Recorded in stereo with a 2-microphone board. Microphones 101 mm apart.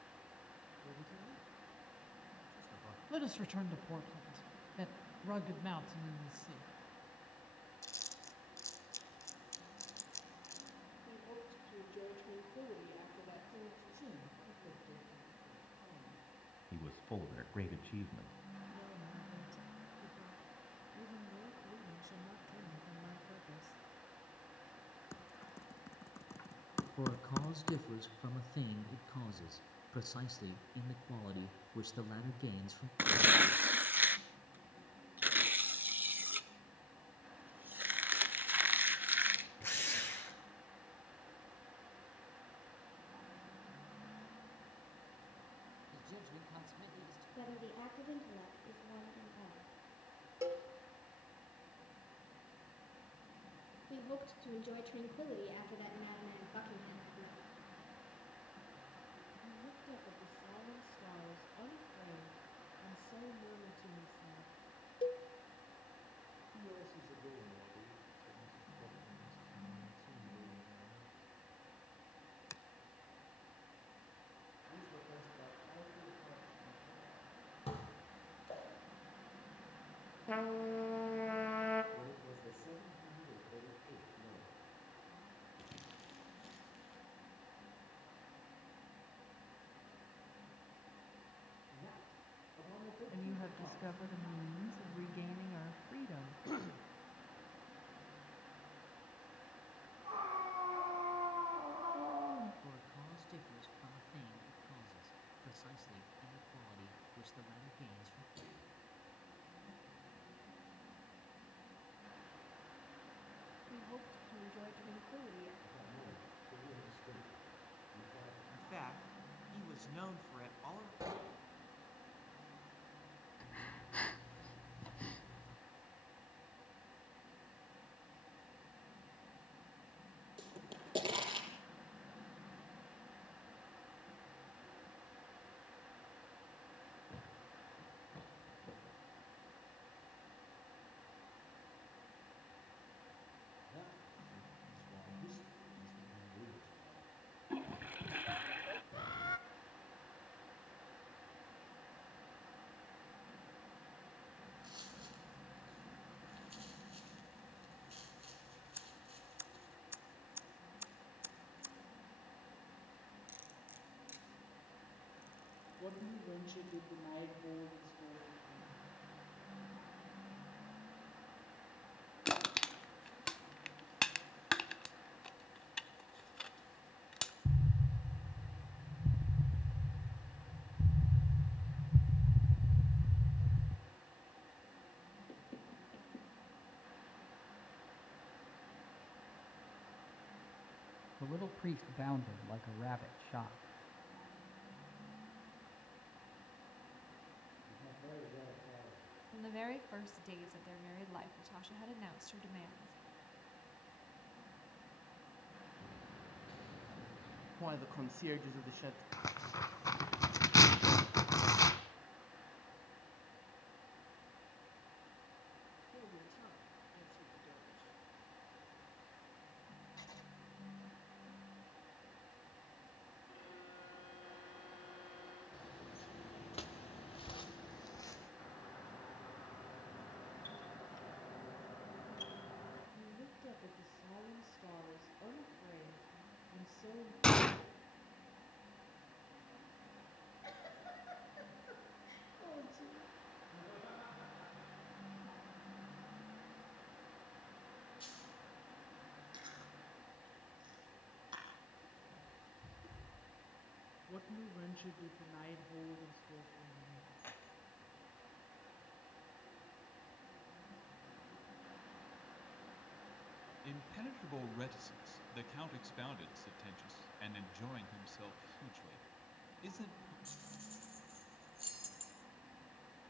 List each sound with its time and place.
0.8 s a man speaking: 40° right (ahead or behind), 2.5 m; by 3.0 s 20° right (ahead or behind), 2.0 m
3.1 s a man speaking: 10° right (ahead or behind), 1.3 m
7.8 s chewing: 30° left (ahead or behind), 1.4 m
11.1 s a woman speaking: 60° left (ahead or behind), 6 m
13.5 s a woman speaking: 25° right (ahead or behind), 8.5 m
16.7 s a man speaking: 15° left (ahead or behind), 1.4 m
18.7 s a woman speaking: 35° right (ahead or behind), 3 m
25.1 s typing on a keyboard: 25° left (ahead or behind), 0.7 m
27.0 s a man speaking: 40° left (ahead or behind), 1.9 m
33.0 s tearing paper: 20° right (ahead or behind), 0.7 m
39.6 s a drill: 20° left (ahead or behind), 2.5 m
45.9 s a man speaking: 45° right (ahead or behind), 1.5 m
47.4 s a woman speaking: 55° left (ahead or behind), 4.5 m
50.4 s a cowbell: 30° right (ahead or behind), 2.5 m
53.9 s a woman speaking: 65° left (ahead or behind), 3.5 m
59.4 s a woman speaking: 60° left (ahead or behind), 3.5 m
65.0 s a cowbell: 55° left (ahead or behind), 0.7 m
66.5 s a man speaking: 35° right (ahead or behind), 5 m
72.5 s a finger snap: 30° left (ahead or behind), 0.8 m
74.7 s a man speaking: 75° left (ahead or behind), 8 m
77.7 s dishes clattering: 80° left, 5 m
80.3 s a trumpet: 15° left (ahead or behind), 2.5 m
81.9 s a man speaking: 20° left (ahead or behind), 8 m
85.6 s crumpling: 5° right (ahead or behind), 8 m
91.7 s a man speaking: 30° left (ahead or behind), 4.5 m
93.1 s a woman speaking: 20° left (ahead or behind), 1.0 m
96.4 s a cough: 45° left (ahead or behind), 2 m
100.0 s a scream: 65° right (ahead or behind), 3.5 m
102.6 s a man speaking: 5° right (ahead or behind), 1.9 m
108.3 s a microwave: 65° right (ahead or behind), 6.5 m
113.7 s a woman speaking: 15° right (ahead or behind), 1.1 m
115.6 s a man speaking: 80° left, 9 m
118.5 s a man speaking: 5° left (ahead or behind), 2.0 m
121.0 s knocking: 35° right (ahead or behind), 3 m
123.4 s breathing: 15° left (ahead or behind), 0.7 m
130.4 s a pop: 60° right (ahead or behind), 4 m
137.1 s a thud: 15° left (ahead or behind), 5.5 m
143.7 s a man speaking: 50° left (ahead or behind), 6 m
147.5 s a toilet flushing: 20° right (ahead or behind), 0.7 m
148.9 s a bird: 45° left (ahead or behind), 0.9 m
154.5 s footsteps: 45° right (ahead or behind), 5 m; by 159.8 s 75° right (ahead or behind), 7 m
158.8 s ticking: 25° right (ahead or behind), 0.8 m
163.3 s cutlery clinking: 20° right (ahead or behind), 2.5 m
165.8 s a woman speaking: 50° left (ahead or behind), 6.5 m
172.2 s crushing: 5° left (ahead or behind), 0.9 m
177.4 s an explosion: 35° right (ahead or behind), 0.6 m
185.3 s knocking: 70° left (ahead or behind), 3 m
191.2 s a man speaking: 15° left (ahead or behind), 1.2 m
197.7 s a man speaking: 60° left (ahead or behind), 6 m
199.3 s a woman speaking: 5° right (ahead or behind), 1.6 m
205.8 s an explosion: 60° left (ahead or behind), 5 m
207.6 s a woman speaking: 25° right (ahead or behind), 1.2 m
209.1 s tearing paper: 35° left (ahead or behind), 0.8 m
215.9 s a woman speaking: 65° left (ahead or behind), 2.5 m
220.0 s writing: 40° left (ahead or behind), 1.6 m
223.3 s a violin: 85° left, 9.5 m
225.5 s footsteps: 55° left (ahead or behind), 2.5 m; by 228.3 s 30° left (ahead or behind), 2.5 m
228.4 s a doorbell: 35° left (ahead or behind), 3.5 m
233.0 s a woman speaking: 35° left (ahead or behind), 4.5 m
237.2 s a gunshot: 10° left (ahead or behind), 0.8 m
240.4 s a giggle: 35° left (ahead or behind), 3.5 m
243.5 s laughter: 60° left (ahead or behind), 7 m
248.0 s a dropped coin: 60° left (ahead or behind), 4 m
249.3 s chewing: 50° right (ahead or behind), 7.5 m
254.1 s a woman speaking: 15° left (ahead or behind), 2 m
257.2 s keys jangling: 20° left (ahead or behind), 1.2 m
263.6 s a man speaking: centre (ahead or behind), 1.3 m
270.2 s keys jangling: 70° right (ahead or behind), 5 m